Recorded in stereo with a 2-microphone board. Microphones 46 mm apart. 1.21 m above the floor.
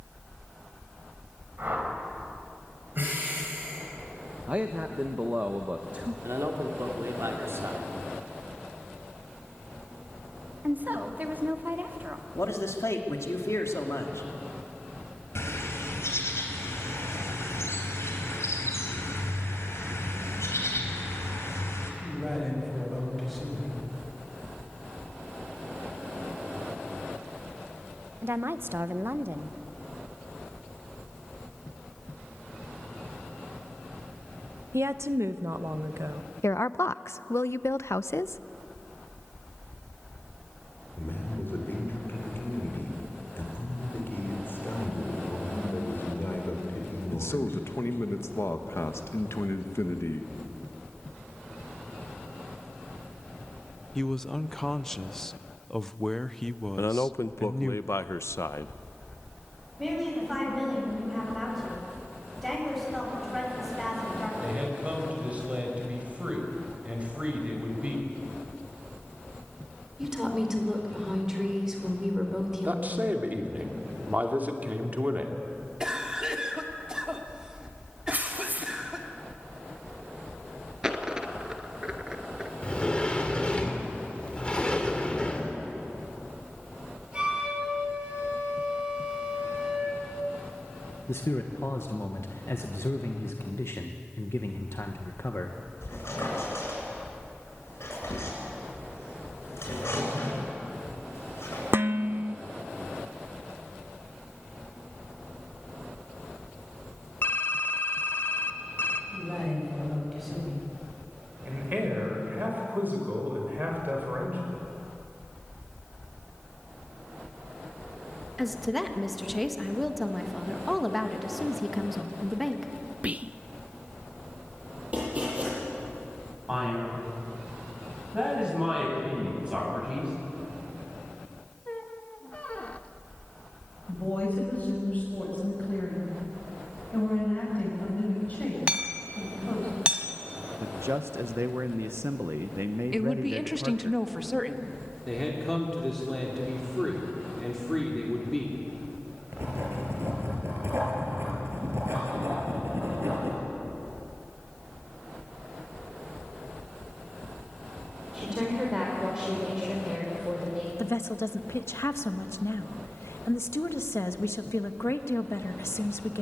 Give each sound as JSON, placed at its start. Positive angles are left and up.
{"t": 1.6, "sound": "a whoosh", "side_deg": -45, "distance_m": 4.5}
{"t": 3.0, "sound": "breathing", "side_deg": -45, "distance_m": 8.5}
{"t": 4.5, "sound": "a man speaking", "side_deg": -35, "distance_m": 1.2}
{"t": 6.2, "sound": "a man speaking", "side_deg": -65, "distance_m": 2.5}
{"t": 10.6, "sound": "a woman speaking", "side_deg": -45, "distance_m": 2.0}
{"t": 12.3, "sound": "a man speaking", "side_deg": 85, "distance_m": 2.5}
{"t": 15.3, "sound": "a bird", "side_deg": 75, "distance_m": 3.5}
{"t": 22.0, "sound": "a man speaking", "side_deg": 0, "distance_m": 8.0}
{"t": 28.2, "sound": "a woman speaking", "side_deg": -55, "distance_m": 0.9}
{"t": 34.7, "sound": "a woman speaking", "side_deg": -75, "distance_m": 0.8}
{"t": 36.4, "sound": "a woman speaking", "side_deg": 80, "distance_m": 0.6}
{"t": 41.0, "sound": "a man speaking", "side_deg": 50, "distance_m": 4.0}
{"t": 47.1, "sound": "a man speaking", "side_deg": 70, "distance_m": 1.7}
{"t": 54.0, "sound": "a man speaking", "side_deg": 10, "distance_m": 0.6}
{"t": 56.8, "sound": "a man speaking", "side_deg": 75, "distance_m": 0.7}
{"t": 59.8, "sound": "a woman speaking", "side_deg": -5, "distance_m": 8.0}
{"t": 64.4, "sound": "a man speaking", "side_deg": -30, "distance_m": 5.0}
{"t": 70.0, "sound": "a woman speaking", "side_deg": -10, "distance_m": 4.5}
{"t": 72.6, "sound": "a man speaking", "side_deg": -35, "distance_m": 2.5}
{"t": 75.8, "sound": "a cough", "side_deg": -15, "distance_m": 3.0}
{"t": 78.1, "sound": "tearing paper", "side_deg": -40, "distance_m": 3.0}
{"t": 80.8, "sound": "a dropped coin", "side_deg": -15, "distance_m": 1.7}
{"t": 82.6, "sound": "a sliding door", "side_deg": 20, "distance_m": 2.5}
{"t": 87.1, "sound": "a flute", "side_deg": -20, "distance_m": 6.0}
{"t": 91.1, "sound": "a man speaking", "side_deg": 65, "distance_m": 1.4}
{"t": 95.8, "sound": "a squeak", "side_deg": 70, "distance_m": 8.5}
{"t": 101.7, "sound": "dishes clattering", "side_deg": -55, "distance_m": 0.6}
{"t": 107.2, "sound": "typing on a keyboard", "side_deg": 55, "distance_m": 1.4}
{"t": 109.1, "sound": "a man speaking", "side_deg": 0, "distance_m": 9.0}
{"t": 111.5, "sound": "a man speaking", "side_deg": -40, "distance_m": 6.0}
{"t": 118.4, "sound": "a woman speaking", "side_deg": 0, "distance_m": 1.8}
{"t": 123.0, "sound": "whispering", "side_deg": -30, "distance_m": 0.6}
{"t": 124.9, "sound": "chopping", "side_deg": -25, "distance_m": 8.0}
{"t": 126.5, "sound": "a man speaking", "side_deg": -25, "distance_m": 10.0}
{"t": 131.7, "sound": "a squeak", "side_deg": 30, "distance_m": 1.0}
{"t": 133.9, "sound": "a woman speaking", "side_deg": 30, "distance_m": 6.5}
{"t": 138.7, "sound": "hammering", "side_deg": -25, "distance_m": 2.0}
{"t": 140.6, "sound": "a man speaking", "side_deg": -65, "distance_m": 1.0}
{"t": 142.9, "sound": "a woman speaking", "side_deg": -5, "distance_m": 1.4}
{"t": 145.1, "sound": "a man speaking", "side_deg": 5, "distance_m": 3.0}
{"t": 149.3, "sound": "writing", "side_deg": -60, "distance_m": 6.0}
{"t": 158.1, "sound": "a woman speaking", "side_deg": -15, "distance_m": 3.5}
{"t": 160.8, "sound": "a woman speaking", "side_deg": 70, "distance_m": 1.4}